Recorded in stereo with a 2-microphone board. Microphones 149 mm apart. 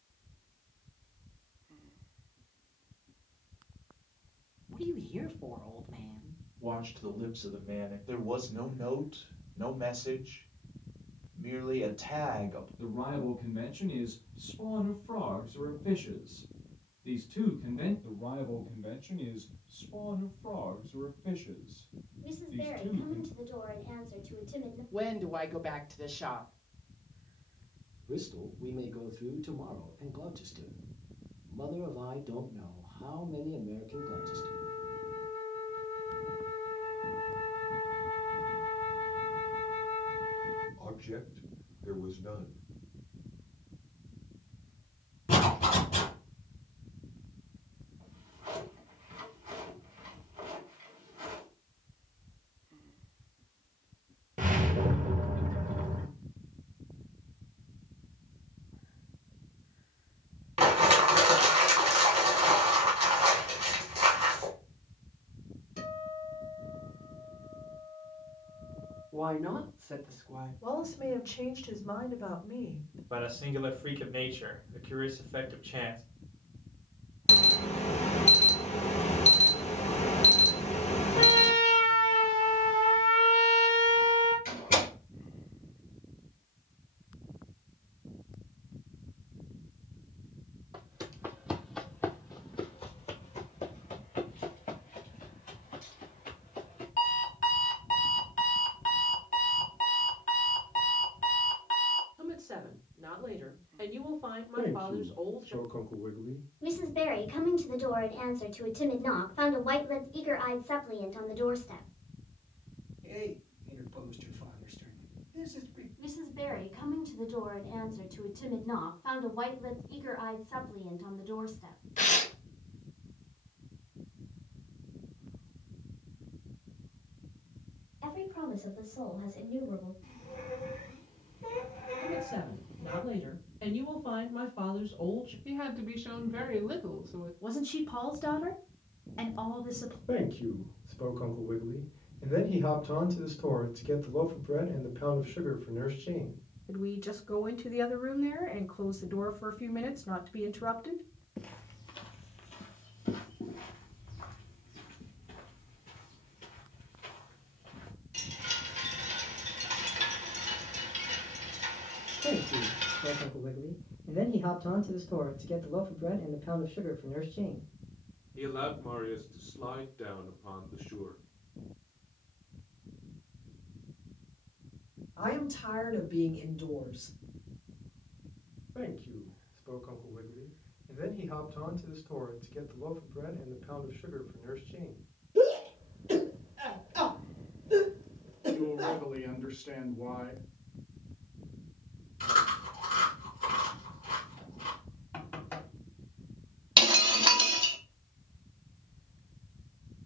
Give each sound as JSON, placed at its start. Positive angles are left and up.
{"t": 4.7, "sound": "a woman speaking", "side_deg": -5, "distance_m": 0.7}
{"t": 6.6, "sound": "a man speaking", "side_deg": -55, "distance_m": 1.1}
{"t": 8.1, "sound": "a man speaking", "side_deg": -40, "distance_m": 1.7}
{"t": 12.8, "sound": "a man speaking", "side_deg": 60, "distance_m": 2.0}
{"t": 18.0, "sound": "a man speaking", "side_deg": 60, "distance_m": 2.5}
{"t": 22.2, "sound": "a woman speaking", "side_deg": 55, "distance_m": 2.5}
{"t": 24.9, "sound": "a woman speaking", "side_deg": 0, "distance_m": 0.9}
{"t": 28.0, "sound": "a man speaking", "side_deg": -25, "distance_m": 0.9}
{"t": 33.9, "sound": "a flute", "side_deg": 50, "distance_m": 0.8}
{"t": 40.8, "sound": "a man speaking", "side_deg": 30, "distance_m": 1.7}
{"t": 45.3, "sound": "a zipper", "side_deg": 75, "distance_m": 2.5}
{"t": 48.0, "sound": "a drawer", "side_deg": -60, "distance_m": 1.7}
{"t": 54.4, "sound": "a whoosh", "side_deg": -65, "distance_m": 0.6}
{"t": 60.6, "sound": "crushing", "side_deg": -45, "distance_m": 0.9}
{"t": 65.8, "sound": "a guitar", "side_deg": 80, "distance_m": 2.0}
{"t": 69.1, "sound": "a woman speaking", "side_deg": -15, "distance_m": 1.4}
{"t": 70.6, "sound": "a woman speaking", "side_deg": 25, "distance_m": 1.1}
{"t": 73.1, "sound": "a man speaking", "side_deg": -35, "distance_m": 1.1}
{"t": 77.3, "sound": "an alarm", "side_deg": 45, "distance_m": 0.5}
{"t": 81.2, "sound": "a trumpet", "side_deg": 65, "distance_m": 2.5}
{"t": 84.5, "sound": "a door slam", "side_deg": 75, "distance_m": 2.5}
{"t": 90.7, "sound": "footsteps", "side_deg": -35, "distance_m": 0.8}
{"t": 97.0, "sound": "an alarm clock", "side_deg": 65, "distance_m": 1.0}
{"t": 102.2, "sound": "a woman speaking", "side_deg": -25, "distance_m": 1.1}
{"t": 104.6, "sound": "a man speaking", "side_deg": 45, "distance_m": 1.7}
{"t": 106.6, "sound": "a woman speaking", "side_deg": 45, "distance_m": 1.5}
{"t": 113.0, "sound": "a man speaking", "side_deg": -50, "distance_m": 1.8}
{"t": 116.0, "sound": "a woman speaking", "side_deg": 30, "distance_m": 1.2}
{"t": 122.0, "sound": "tearing paper", "side_deg": 55, "distance_m": 0.5}
{"t": 128.0, "sound": "a woman speaking", "side_deg": 65, "distance_m": 2.5}
{"t": 130.0, "sound": "a squeak", "side_deg": 80, "distance_m": 2.5}
{"t": 132.0, "sound": "a woman speaking", "side_deg": 55, "distance_m": 2.0}
{"t": 135.4, "sound": "a woman speaking", "side_deg": -15, "distance_m": 0.9}
{"t": 137.4, "sound": "a woman speaking", "side_deg": 20, "distance_m": 0.8}
{"t": 140.1, "sound": "a man speaking", "side_deg": 40, "distance_m": 1.5}
{"t": 146.7, "sound": "a woman speaking", "side_deg": 20, "distance_m": 0.8}
{"t": 151.4, "sound": "footsteps", "side_deg": 5, "distance_m": 0.5}
{"t": 158.1, "sound": "a chime", "side_deg": -55, "distance_m": 0.7}
{"t": 162.2, "sound": "a man speaking", "side_deg": 25, "distance_m": 1.3}
{"t": 168.4, "sound": "a man speaking", "side_deg": 15, "distance_m": 0.9}
{"t": 175.2, "sound": "a woman speaking", "side_deg": 60, "distance_m": 2.0}
{"t": 178.8, "sound": "a man speaking", "side_deg": 10, "distance_m": 1.2}
{"t": 185.3, "sound": "a shout", "side_deg": -50, "distance_m": 1.2}
{"t": 188.5, "sound": "a man speaking", "side_deg": 5, "distance_m": 1.2}
{"t": 192.2, "sound": "chewing", "side_deg": 75, "distance_m": 3.0}
{"t": 195.1, "sound": "knocking", "side_deg": 15, "distance_m": 1.3}
{"t": 196.8, "sound": "breaking glass", "side_deg": -35, "distance_m": 0.6}